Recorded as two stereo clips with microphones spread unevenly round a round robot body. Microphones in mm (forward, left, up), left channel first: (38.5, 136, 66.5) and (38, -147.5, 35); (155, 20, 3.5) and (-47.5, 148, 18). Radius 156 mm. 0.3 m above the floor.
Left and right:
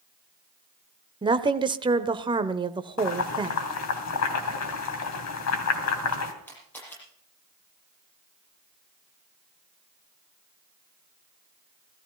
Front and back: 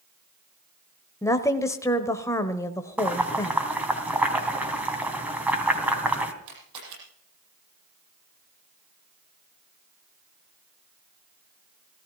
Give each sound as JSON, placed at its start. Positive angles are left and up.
{"t": 1.2, "sound": "a woman speaking", "azimuth_deg": -80, "distance_m": 0.9}
{"t": 3.0, "sound": "boiling", "azimuth_deg": 65, "distance_m": 3.0}
{"t": 6.5, "sound": "a camera shutter", "azimuth_deg": 175, "distance_m": 7.0}